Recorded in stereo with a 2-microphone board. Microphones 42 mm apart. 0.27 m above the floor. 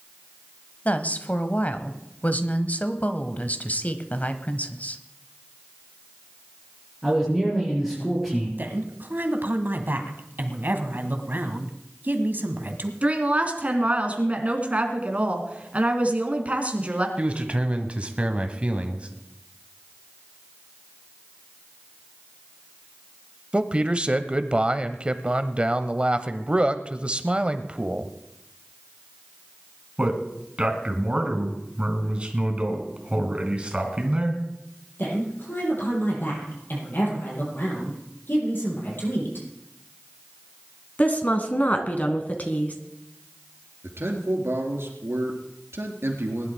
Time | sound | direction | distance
0.8 | a woman speaking | 40° left (ahead or behind) | 1.1 m
7.0 | a man speaking | centre (ahead or behind) | 6 m
8.6 | a woman speaking | 50° right (ahead or behind) | 1.9 m
13.0 | a woman speaking | 30° right (ahead or behind) | 2.5 m
17.2 | a man speaking | 30° right (ahead or behind) | 1.3 m
23.5 | a man speaking | 25° right (ahead or behind) | 1.0 m
30.0 | a man speaking | 25° right (ahead or behind) | 3 m
35.0 | a woman speaking | 55° left (ahead or behind) | 8.5 m
41.0 | a woman speaking | 40° left (ahead or behind) | 2 m
43.8 | a man speaking | 75° right (ahead or behind) | 4 m